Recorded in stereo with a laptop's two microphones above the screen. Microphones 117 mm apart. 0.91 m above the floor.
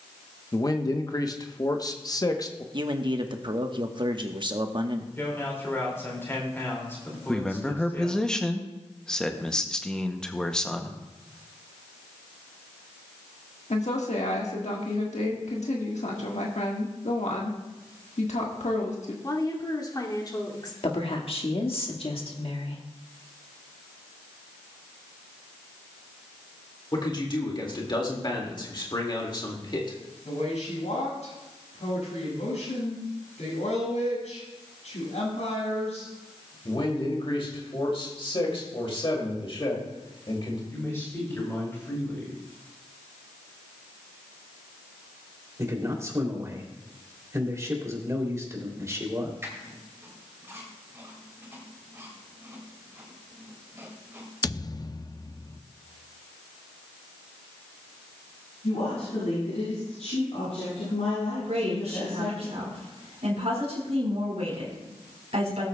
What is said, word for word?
The wind increased to force six. Few indeed of the parochial clergy were so abundant. Joe now threw out some ten pounds for the police. Remember her position, said Missus Dean to her son. And so say I, said Don Quixote. Continue, Sancho, my friend. Go on. You talk pearls too. While the Emperor's financial... Ex but perhaps she is, suggested Mary. What could you do against a dozen bandits who sprang out of some pit? The way she walked, poetry in motion, the oil witch, two empires. Wind increased to force six or seven in the shed, and can... You may speak your mind freely. They could not swim away, and their ship was of no use to them as she was. You ought to believe that it is the chief object of my life. Grave, she sighed out, and positively more weighted, as by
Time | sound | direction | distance
0.5 | a man speaking | 30° left (ahead or behind) | 0.8 m
2.7 | a man speaking | 45° right (ahead or behind) | 1.0 m
5.2 | a man speaking | 20° left (ahead or behind) | 2.5 m
7.3 | a man speaking | 5° left (ahead or behind) | 0.7 m
13.7 | a woman speaking | 80° left | 1.6 m
19.2 | a woman speaking | 35° left (ahead or behind) | 2.5 m
20.8 | a woman speaking | 55° left (ahead or behind) | 1.8 m
26.9 | a man speaking | 40° left (ahead or behind) | 2.0 m
30.2 | a woman speaking | 80° left | 6.5 m
36.6 | a man speaking | 50° left (ahead or behind) | 2.5 m
40.7 | a man speaking | 25° left (ahead or behind) | 5 m
45.6 | a man speaking | 25° right (ahead or behind) | 3 m
49.4 | a squeak | 25° right (ahead or behind) | 2 m
54.4 | a thud | 35° left (ahead or behind) | 0.6 m
58.6 | a woman speaking | 65° left (ahead or behind) | 6 m
61.5 | a woman speaking | 75° right (ahead or behind) | 3.5 m